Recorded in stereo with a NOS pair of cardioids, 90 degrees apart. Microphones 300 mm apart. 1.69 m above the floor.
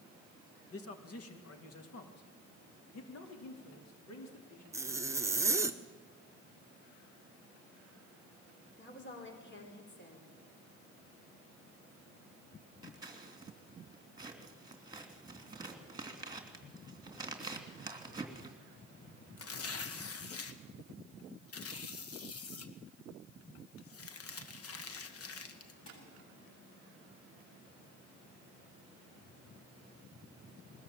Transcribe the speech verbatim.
This opposition argues as follows. Hypnotic influence brings the patient... That was all Aunt Ken had said.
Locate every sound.
0.7 s a man speaking: 50° left, 2.5 m; by 4.6 s 60° left, 5 m
4.7 s a zipper: 10° right, 1.1 m
8.8 s a woman speaking: 35° left, 5 m
12.8 s scissors: 15° right, 3 m
19.4 s tearing paper: 50° left, 1.7 m
25.9 s dishes clattering: 45° left, 9 m